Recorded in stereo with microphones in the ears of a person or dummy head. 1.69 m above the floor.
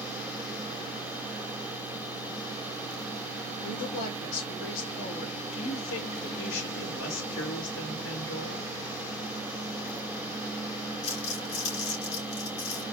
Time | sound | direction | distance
3.6 | a woman speaking | 55° left (ahead or behind) | 1.5 m
5.5 | a woman speaking | 80° left | 2.5 m
11.0 | crumpling | 70° left (ahead or behind) | 3.5 m